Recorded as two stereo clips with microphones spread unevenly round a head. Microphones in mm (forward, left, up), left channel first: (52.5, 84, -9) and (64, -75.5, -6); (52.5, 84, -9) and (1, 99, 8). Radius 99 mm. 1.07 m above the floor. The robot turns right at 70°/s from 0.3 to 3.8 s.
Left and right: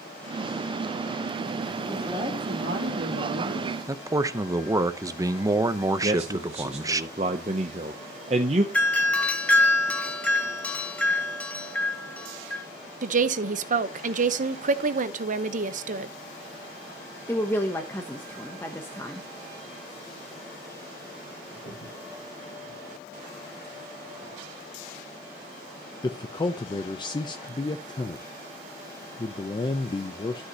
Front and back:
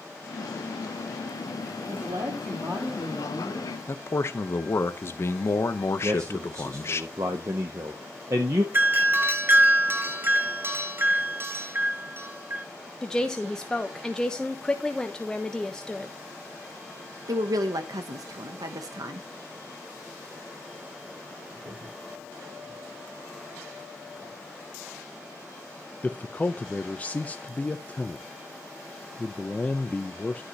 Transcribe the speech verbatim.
That portion of the work is being more and more yes, shifted upon me. Replied Benito. And you... To Jason he spoke, and Jason quickly went to where Medea stood. They were really like cousins to him by this time. If the cultivator ceased to be a tenant, would the land be worse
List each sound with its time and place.
1.9 s a woman speaking: 175° right, 2 m; by 3.7 s 50° right, 2 m
3.9 s a man speaking: 20° right, 0.7 m
6.0 s a man speaking: 135° right, 0.6 m
8.7 s a doorbell: 160° left, 1.1 m
13.0 s a woman speaking: 75° right, 0.7 m
17.3 s a woman speaking: 170° left, 0.8 m
21.5 s a crack: 130° left, 6 m
26.0 s a man speaking: 35° left, 0.6 m